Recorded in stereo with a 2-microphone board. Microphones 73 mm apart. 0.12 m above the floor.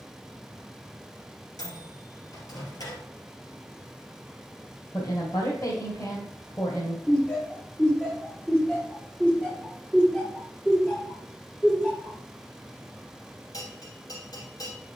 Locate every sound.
1.6 s a microwave: 60° left (ahead or behind), 2 m
4.9 s a woman speaking: 45° left (ahead or behind), 2 m
7.1 s laughter: 15° left (ahead or behind), 2.5 m
13.5 s a bell: 55° left (ahead or behind), 3.5 m